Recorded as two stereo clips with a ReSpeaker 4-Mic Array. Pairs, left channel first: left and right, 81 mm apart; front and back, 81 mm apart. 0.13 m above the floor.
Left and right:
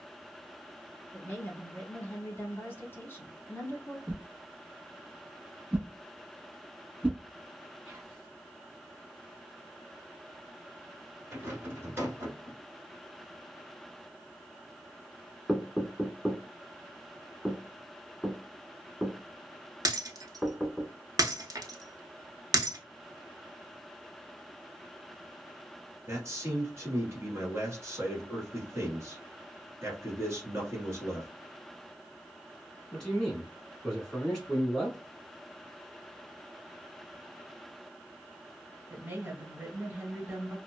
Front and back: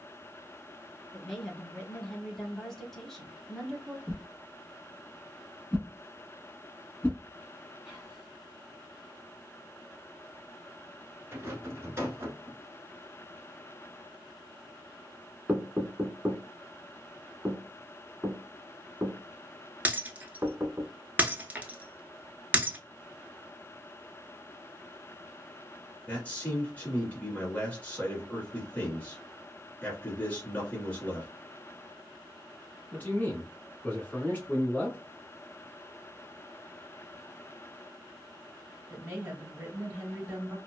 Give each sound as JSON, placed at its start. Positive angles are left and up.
{"t": 1.1, "sound": "a woman speaking", "azimuth_deg": 80, "distance_m": 1.1}
{"t": 4.1, "sound": "a whoosh", "azimuth_deg": -45, "distance_m": 0.9}
{"t": 7.8, "sound": "whispering", "azimuth_deg": -100, "distance_m": 1.6}
{"t": 11.3, "sound": "a rattle", "azimuth_deg": -135, "distance_m": 1.0}
{"t": 15.5, "sound": "knocking", "azimuth_deg": 180, "distance_m": 0.8}
{"t": 19.9, "sound": "breaking glass", "azimuth_deg": -115, "distance_m": 0.7}
{"t": 26.1, "sound": "a man speaking", "azimuth_deg": -60, "distance_m": 1.5}
{"t": 32.9, "sound": "a man speaking", "azimuth_deg": 15, "distance_m": 1.4}
{"t": 38.9, "sound": "a woman speaking", "azimuth_deg": -130, "distance_m": 1.6}